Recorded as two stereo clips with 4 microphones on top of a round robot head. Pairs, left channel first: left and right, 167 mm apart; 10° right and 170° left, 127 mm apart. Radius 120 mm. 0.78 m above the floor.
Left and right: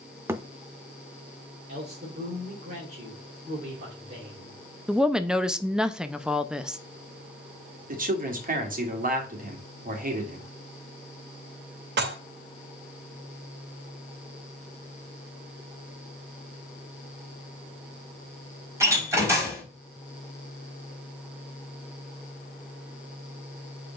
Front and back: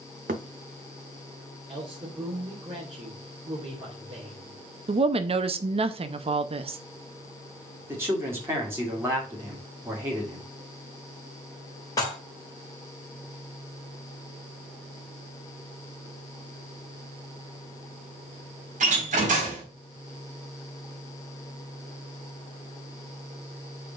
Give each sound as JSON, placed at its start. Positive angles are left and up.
{"t": 0.3, "sound": "a thud", "azimuth_deg": -165, "distance_m": 0.6}
{"t": 1.7, "sound": "a man speaking", "azimuth_deg": -130, "distance_m": 2.5}
{"t": 4.9, "sound": "a woman speaking", "azimuth_deg": -175, "distance_m": 0.7}
{"t": 7.9, "sound": "a man speaking", "azimuth_deg": -115, "distance_m": 2.5}
{"t": 12.0, "sound": "dishes clattering", "azimuth_deg": -80, "distance_m": 1.8}
{"t": 18.8, "sound": "a door slam", "azimuth_deg": -165, "distance_m": 4.5}